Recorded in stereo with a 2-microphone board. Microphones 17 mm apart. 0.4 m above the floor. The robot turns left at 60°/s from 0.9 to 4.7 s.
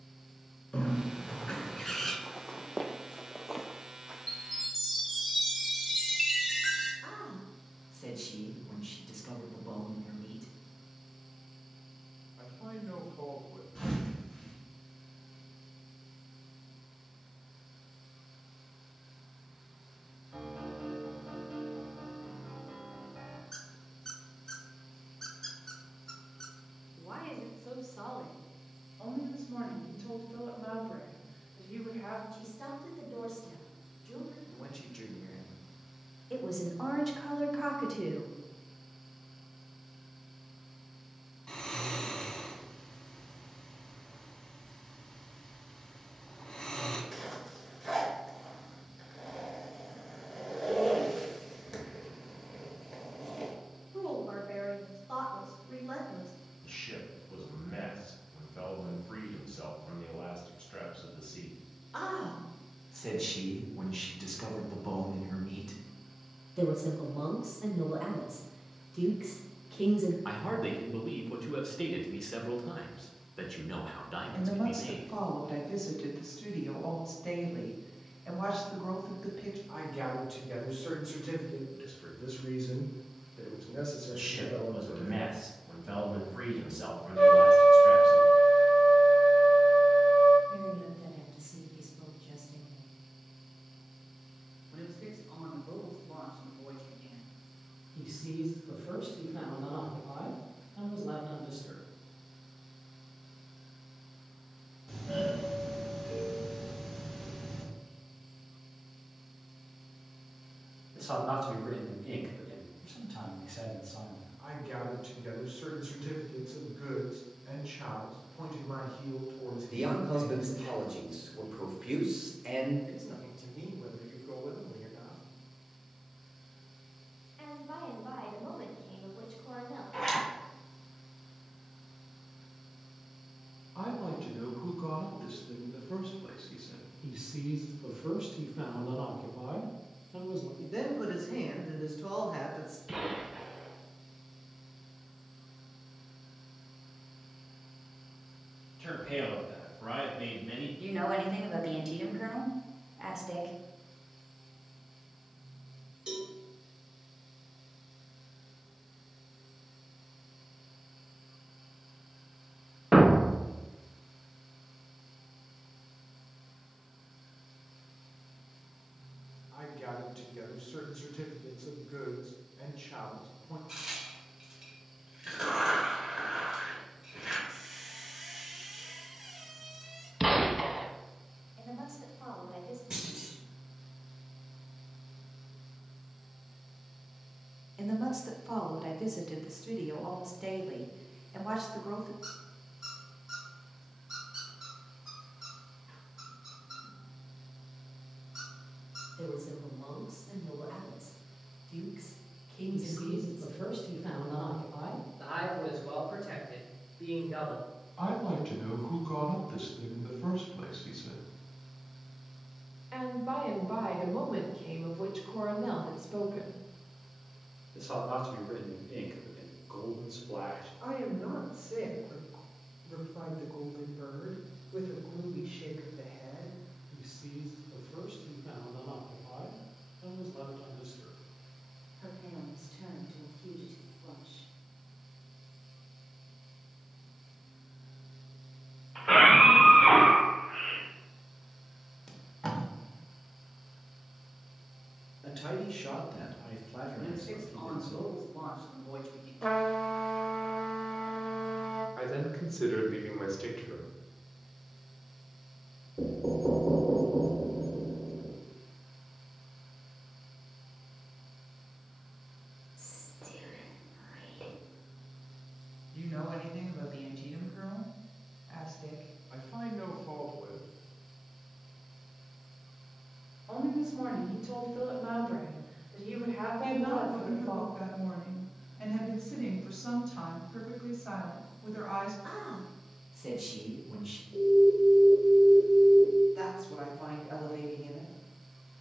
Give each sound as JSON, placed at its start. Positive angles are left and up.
{"t": 0.7, "sound": "a bird", "azimuth_deg": 85, "distance_m": 0.9}
{"t": 2.2, "sound": "footsteps", "side_deg": 30, "distance_m": 1.0}
{"t": 4.3, "sound": "a chime", "side_deg": 15, "distance_m": 1.5}
{"t": 7.0, "sound": "a man speaking", "side_deg": 20, "distance_m": 1.3}
{"t": 12.4, "sound": "a man speaking", "side_deg": -5, "distance_m": 0.9}
{"t": 13.8, "sound": "a thud", "side_deg": 30, "distance_m": 2.0}
{"t": 20.3, "sound": "a piano", "side_deg": -60, "distance_m": 0.9}
{"t": 23.5, "sound": "a squeak", "side_deg": 30, "distance_m": 0.6}
{"t": 27.0, "sound": "a woman speaking", "side_deg": 15, "distance_m": 0.8}
{"t": 29.0, "sound": "a woman speaking", "side_deg": 40, "distance_m": 1.6}
{"t": 32.3, "sound": "a woman speaking", "side_deg": 30, "distance_m": 1.6}
{"t": 34.5, "sound": "a man speaking", "side_deg": 20, "distance_m": 0.8}
{"t": 36.3, "sound": "a woman speaking", "side_deg": 5, "distance_m": 0.8}
{"t": 41.5, "sound": "snoring", "side_deg": 45, "distance_m": 0.7}
{"t": 47.1, "sound": "a zipper", "side_deg": 5, "distance_m": 1.0}
{"t": 53.9, "sound": "a woman speaking", "side_deg": 20, "distance_m": 1.4}
{"t": 56.6, "sound": "a man speaking", "side_deg": 55, "distance_m": 1.5}
{"t": 61.9, "sound": "a man speaking", "side_deg": 20, "distance_m": 1.1}
{"t": 66.6, "sound": "a woman speaking", "side_deg": -10, "distance_m": 1.0}
{"t": 70.2, "sound": "a man speaking", "side_deg": 20, "distance_m": 0.8}
{"t": 74.3, "sound": "a woman speaking", "side_deg": 20, "distance_m": 1.6}
{"t": 79.7, "sound": "a man speaking", "side_deg": 0, "distance_m": 1.9}
{"t": 81.7, "sound": "a man speaking", "side_deg": 20, "distance_m": 1.3}
{"t": 84.1, "sound": "a man speaking", "side_deg": -35, "distance_m": 1.9}
{"t": 87.2, "sound": "a trumpet", "side_deg": 35, "distance_m": 1.1}
{"t": 90.5, "sound": "a woman speaking", "side_deg": -45, "distance_m": 2.0}
{"t": 94.7, "sound": "a man speaking", "side_deg": -25, "distance_m": 1.0}
{"t": 97.9, "sound": "a man speaking", "side_deg": -15, "distance_m": 1.9}
{"t": 104.9, "sound": "a doorbell", "side_deg": 10, "distance_m": 1.2}
{"t": 110.9, "sound": "a man speaking", "side_deg": -15, "distance_m": 2.0}
{"t": 112.8, "sound": "a man speaking", "side_deg": 35, "distance_m": 2.0}
{"t": 114.4, "sound": "a man speaking", "side_deg": -30, "distance_m": 2.0}
{"t": 119.7, "sound": "a man speaking", "side_deg": -35, "distance_m": 1.0}
{"t": 122.9, "sound": "a man speaking", "side_deg": -15, "distance_m": 1.3}
{"t": 127.4, "sound": "a woman speaking", "side_deg": 25, "distance_m": 1.2}
{"t": 129.9, "sound": "a zipper", "side_deg": 20, "distance_m": 1.5}
{"t": 133.8, "sound": "a woman speaking", "side_deg": 30, "distance_m": 1.0}
{"t": 137.0, "sound": "a man speaking", "side_deg": -25, "distance_m": 0.9}
{"t": 140.6, "sound": "a man speaking", "side_deg": 0, "distance_m": 0.8}
{"t": 142.9, "sound": "a gunshot", "side_deg": -20, "distance_m": 1.7}
{"t": 148.8, "sound": "a man speaking", "side_deg": 15, "distance_m": 1.6}
{"t": 150.8, "sound": "a woman speaking", "side_deg": -25, "distance_m": 0.9}
{"t": 156.1, "sound": "a cowbell", "side_deg": -40, "distance_m": 1.7}
{"t": 162.9, "sound": "a thud", "side_deg": -20, "distance_m": 0.5}
{"t": 169.5, "sound": "a man speaking", "side_deg": 25, "distance_m": 0.8}
{"t": 173.7, "sound": "a crack", "side_deg": -30, "distance_m": 1.4}
{"t": 177.5, "sound": "a squeak", "side_deg": -10, "distance_m": 1.4}
{"t": 180.2, "sound": "a gunshot", "side_deg": -5, "distance_m": 0.6}
{"t": 181.6, "sound": "a woman speaking", "side_deg": -15, "distance_m": 1.4}
{"t": 182.9, "sound": "a clunk", "side_deg": -40, "distance_m": 1.8}
{"t": 187.8, "sound": "a woman speaking", "side_deg": -15, "distance_m": 0.8}
{"t": 192.2, "sound": "a squeak", "side_deg": -30, "distance_m": 2.0}
{"t": 199.2, "sound": "a woman speaking", "side_deg": 15, "distance_m": 1.6}
{"t": 202.7, "sound": "a man speaking", "side_deg": 15, "distance_m": 2.0}
{"t": 205.2, "sound": "a man speaking", "side_deg": 20, "distance_m": 1.3}
{"t": 208.0, "sound": "a woman speaking", "side_deg": 30, "distance_m": 2.0}
{"t": 212.9, "sound": "a woman speaking", "side_deg": -25, "distance_m": 1.1}
{"t": 217.7, "sound": "a man speaking", "side_deg": -10, "distance_m": 1.2}
{"t": 220.8, "sound": "a woman speaking", "side_deg": -40, "distance_m": 1.1}
{"t": 226.9, "sound": "a man speaking", "side_deg": -30, "distance_m": 1.4}
{"t": 232.0, "sound": "a woman speaking", "side_deg": -10, "distance_m": 1.1}
{"t": 238.9, "sound": "a scream", "side_deg": 30, "distance_m": 2.0}
{"t": 242.1, "sound": "tape being pulled", "side_deg": 20, "distance_m": 0.9}
{"t": 245.2, "sound": "a man speaking", "side_deg": 20, "distance_m": 1.0}
{"t": 247.0, "sound": "a man speaking", "side_deg": 40, "distance_m": 1.9}
{"t": 249.4, "sound": "a trumpet", "side_deg": 45, "distance_m": 0.5}
{"t": 252.0, "sound": "a man speaking", "side_deg": 20, "distance_m": 0.7}
{"t": 256.0, "sound": "knocking", "side_deg": -5, "distance_m": 0.6}
{"t": 262.8, "sound": "whispering", "side_deg": 35, "distance_m": 1.6}
{"t": 265.9, "sound": "a woman speaking", "side_deg": 30, "distance_m": 1.4}
{"t": 269.3, "sound": "a man speaking", "side_deg": -15, "distance_m": 1.0}
{"t": 273.5, "sound": "a woman speaking", "side_deg": -25, "distance_m": 1.4}
{"t": 276.6, "sound": "a woman speaking", "side_deg": 30, "distance_m": 1.8}
{"t": 282.2, "sound": "a man speaking", "side_deg": -5, "distance_m": 0.9}
{"t": 284.3, "sound": "an alarm", "side_deg": 45, "distance_m": 1.6}
{"t": 286.4, "sound": "a woman speaking", "side_deg": -5, "distance_m": 1.9}